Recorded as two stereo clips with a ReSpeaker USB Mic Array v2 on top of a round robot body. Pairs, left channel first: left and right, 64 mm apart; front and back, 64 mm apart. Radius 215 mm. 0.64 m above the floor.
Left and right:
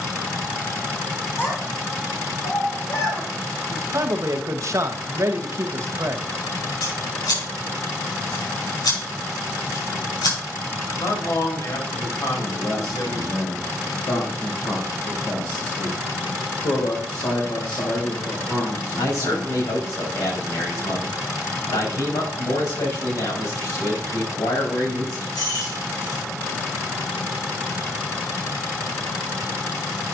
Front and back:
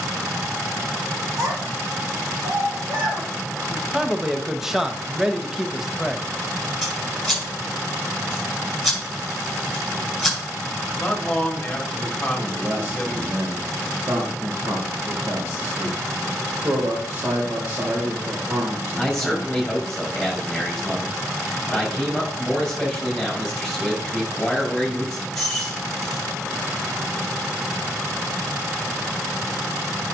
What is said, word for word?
Probably a good shot, ready to keep his prey. Not long after the economy, the last cities and front and front across the street. Grow up side by side with the farm. I certainly hope so, added Mary's mother. I came up more especially now, Mister Swift, to inquire where you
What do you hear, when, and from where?
1.4 s a child speaking: 150° left, 2.5 m; by 3.2 s 130° left, 3 m
3.7 s a man speaking: 100° right, 1.2 m
6.8 s scissors: 85° left, 5.5 m
11.0 s a man speaking: 70° left, 2.5 m
12.4 s a man speaking: 120° left, 3 m
19.0 s a man speaking: 85° left, 5.5 m
25.4 s keys jangling: 85° left, 3.5 m